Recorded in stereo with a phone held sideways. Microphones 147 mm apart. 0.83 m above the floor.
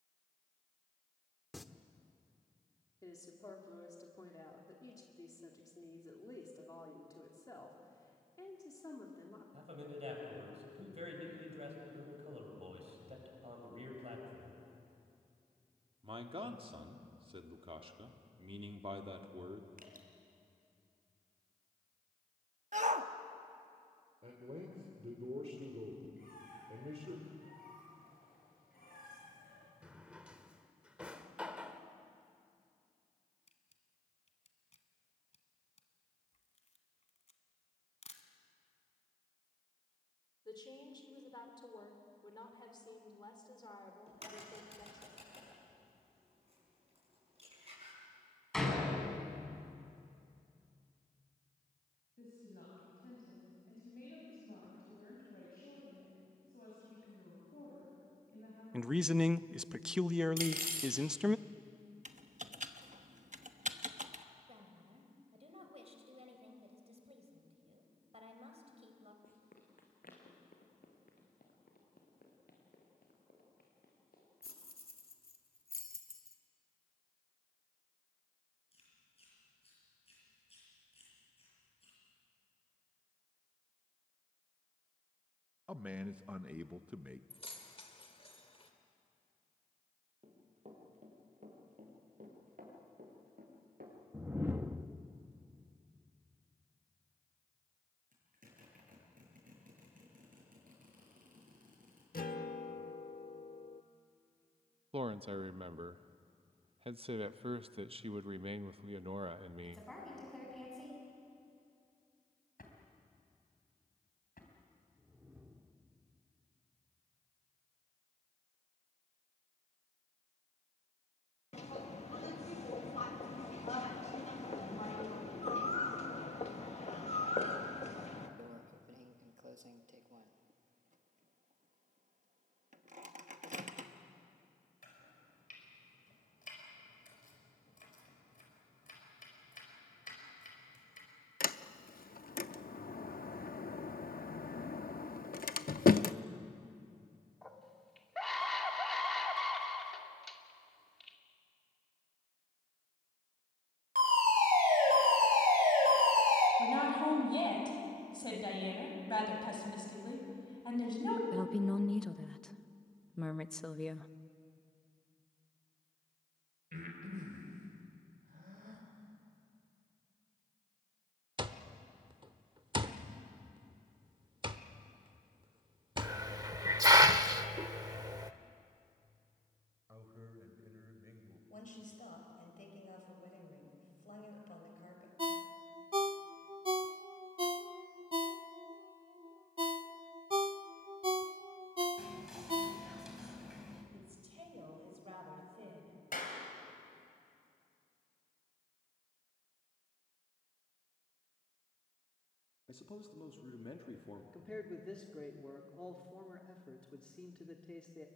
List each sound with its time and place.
1.5 s singing: centre (ahead or behind), 1.1 m
3.0 s a woman speaking: 25° left (ahead or behind), 2.5 m
9.5 s a man speaking: 45° right (ahead or behind), 5.5 m
16.0 s a man speaking: 40° right (ahead or behind), 1.7 m
19.8 s dripping: 75° right (ahead or behind), 2.5 m
22.7 s a shout: 55° right (ahead or behind), 1.2 m
24.2 s a man speaking: 45° right (ahead or behind), 2.5 m
26.2 s a squeak: 80° left, 7.5 m
29.8 s a drawer: 10° right (ahead or behind), 1.3 m
33.5 s a camera shutter: 50° left (ahead or behind), 1.7 m
40.5 s a woman speaking: 30° left (ahead or behind), 3 m
44.1 s a crack: 45° right (ahead or behind), 6.5 m
48.5 s a door slam: 5° left (ahead or behind), 5 m
52.2 s a woman speaking: 80° left, 5.5 m
58.7 s a man speaking: 5° right (ahead or behind), 0.5 m
60.4 s cutlery clinking: 90° right, 2.5 m
62.0 s typing on a keyboard: 55° right (ahead or behind), 1.0 m
64.5 s a woman speaking: 45° right (ahead or behind), 3.5 m
69.2 s running footsteps: 70° left (ahead or behind), 3.5 m; by 74.6 s 85° left, 7 m
74.4 s keys jangling: 90° left, 1.9 m
78.7 s chewing: 40° left (ahead or behind), 8 m
85.7 s a man speaking: 10° right (ahead or behind), 0.5 m
87.3 s keys jangling: 40° left (ahead or behind), 2.0 m
90.2 s running footsteps: 45° right (ahead or behind), 6 m; by 94.0 s 80° right, 6 m
94.1 s a whoosh: 15° right (ahead or behind), 0.8 m
98.1 s a zipper: 65° right (ahead or behind), 7 m
102.1 s a guitar: 75° left (ahead or behind), 1.0 m
104.9 s a man speaking: 40° right (ahead or behind), 0.5 m
109.6 s a woman speaking: 5° left (ahead or behind), 7.5 m
112.6 s a drawer: 80° left, 3.5 m
115.0 s a whoosh: 10° right (ahead or behind), 1.6 m
121.5 s a bird: 50° left (ahead or behind), 1.4 m
128.4 s a microwave: 55° right (ahead or behind), 1.0 m
134.8 s chopping: 65° left (ahead or behind), 4.5 m
141.4 s a sliding door: 80° left, 0.6 m
147.4 s a scream: centre (ahead or behind), 2.5 m
153.9 s a fire alarm: 65° right (ahead or behind), 6.5 m
156.6 s a woman speaking: 30° left (ahead or behind), 5 m
161.3 s a woman speaking: 5° left (ahead or behind), 0.7 m
166.7 s breathing: 75° right (ahead or behind), 4 m
171.4 s an alarm clock: 35° right (ahead or behind), 0.9 m
176.0 s a hiss: 25° right (ahead or behind), 0.8 m
179.9 s a man speaking: 20° right (ahead or behind), 3 m
181.5 s a woman speaking: 65° left (ahead or behind), 4.5 m
185.2 s a ringtone: 35° right (ahead or behind), 0.7 m
192.0 s whispering: 5° right (ahead or behind), 5.5 m
193.9 s a woman speaking: 45° right (ahead or behind), 4.5 m
196.1 s a clap: 70° left (ahead or behind), 3.5 m
202.7 s a man speaking: 40° left (ahead or behind), 1.3 m
204.3 s a man speaking: 5° left (ahead or behind), 1.5 m